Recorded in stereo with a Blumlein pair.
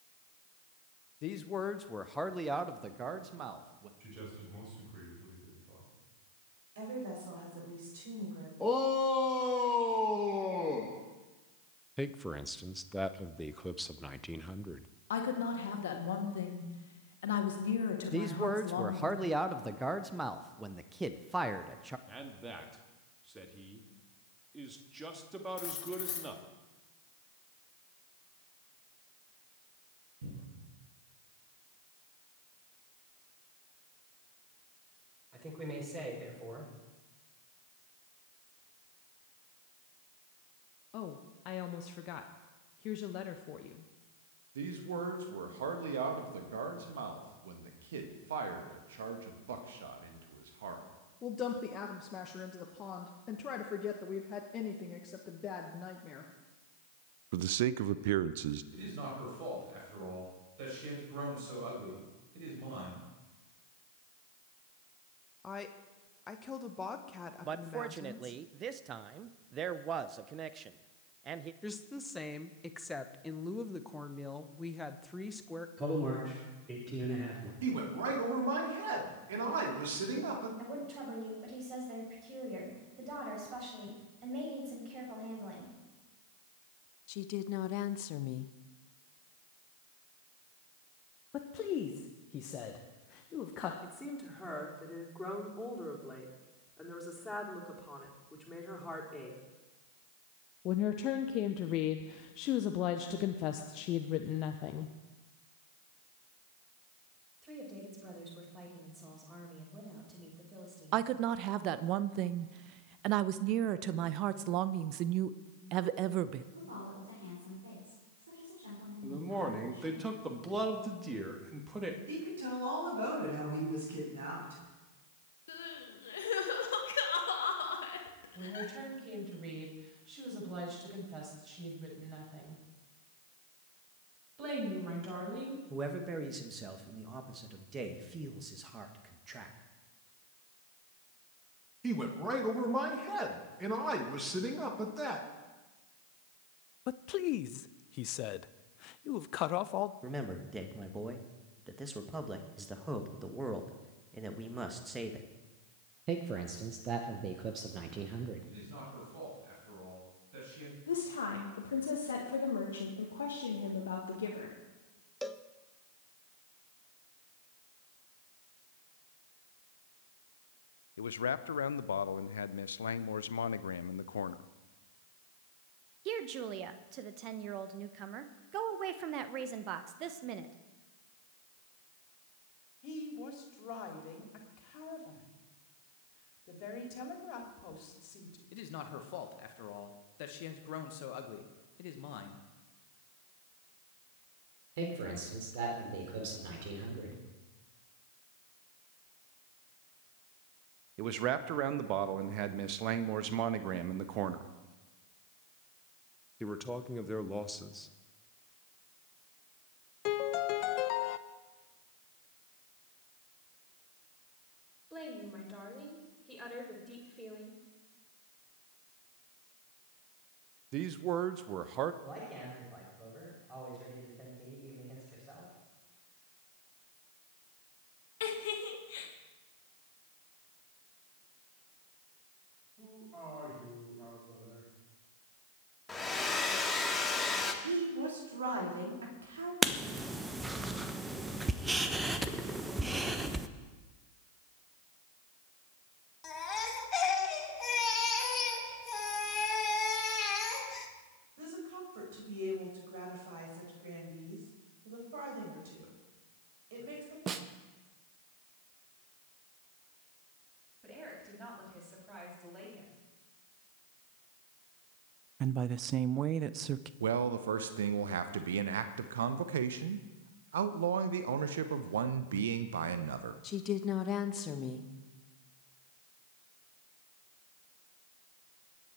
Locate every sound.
1.2 s a man speaking: 40° left, 1.0 m; by 3.9 s 40° right, 1.8 m
4.0 s a man speaking: 35° right, 8 m
6.8 s a woman speaking: 60° right, 6.5 m
8.6 s a shout: 5° left, 1.8 m
12.0 s a man speaking: straight ahead, 0.8 m
15.1 s a woman speaking: 60° left, 2 m
18.1 s a man speaking: 5° right, 0.9 m
22.1 s a man speaking: 15° right, 2 m
25.6 s cutlery clinking: 35° left, 2.5 m
30.2 s a cupboard door: 60° right, 6 m
35.3 s a man speaking: 25° right, 6 m
40.9 s a woman speaking: 40° left, 1.0 m
44.5 s a man speaking: 60° right, 2 m
51.2 s a woman speaking: 25° left, 1.7 m
57.3 s a man speaking: 55° right, 0.6 m
58.7 s a man speaking: 50° right, 6 m
65.4 s a woman speaking: 20° left, 1.4 m
67.5 s a man speaking: 30° right, 0.7 m
71.6 s a woman speaking: 10° left, 1.2 m
75.8 s a man speaking: 20° right, 4 m
77.6 s a man speaking: 60° right, 3 m
80.6 s a woman speaking: 35° right, 7.5 m
87.1 s a woman speaking: 45° left, 0.8 m
91.3 s a man speaking: 30° left, 1.5 m
93.8 s a woman speaking: 5° left, 4 m
100.7 s a woman speaking: 35° left, 1.0 m
107.4 s a woman speaking: 20° right, 6.5 m
110.9 s a woman speaking: 40° right, 0.8 m
116.5 s a woman speaking: 70° right, 5 m
119.0 s a man speaking: 10° right, 2.5 m
122.1 s a woman speaking: 65° right, 7.5 m
125.5 s crying: 65° left, 1.8 m
128.3 s a woman speaking: 30° right, 7 m
134.4 s a woman speaking: 40° right, 7.5 m
135.7 s a man speaking: 20° right, 2 m
141.8 s a man speaking: 10° right, 2 m
146.9 s a man speaking: 40° left, 0.6 m
150.0 s a man speaking: 10° right, 1.9 m
156.1 s a man speaking: 30° right, 1.3 m
158.5 s a man speaking: 50° right, 7.5 m
160.9 s a woman speaking: 70° left, 1.7 m
165.2 s a cowbell: straight ahead, 0.7 m
171.0 s a man speaking: 70° left, 0.5 m
176.1 s a woman speaking: 40° right, 1.2 m
182.8 s a woman speaking: 45° left, 3 m
188.5 s a man speaking: 50° left, 1.5 m
194.8 s a man speaking: 55° right, 4 m
201.0 s a man speaking: 40° right, 1.1 m
206.4 s a man speaking: straight ahead, 1.1 m
210.1 s a piano: 40° left, 0.6 m
214.9 s a woman speaking: 10° right, 5 m
220.7 s a man speaking: 35° right, 1.0 m
222.0 s a man speaking: 15° right, 7 m
228.2 s a giggle: 55° left, 1.9 m
232.8 s a man speaking: 20° right, 8.5 m
235.9 s a hair dryer: 10° left, 1.7 m
237.6 s a woman speaking: 70° right, 3 m
239.6 s writing: 5° right, 1.0 m
246.2 s a baby crying: 20° left, 2.5 m
251.4 s a woman speaking: 60° right, 5.5 m
257.3 s a snare drum: 25° right, 1.1 m
260.8 s a woman speaking: 20° right, 7.5 m
265.4 s a woman speaking: 30° right, 0.6 m
267.0 s a man speaking: 65° right, 0.8 m
273.4 s a woman speaking: 30° left, 1.6 m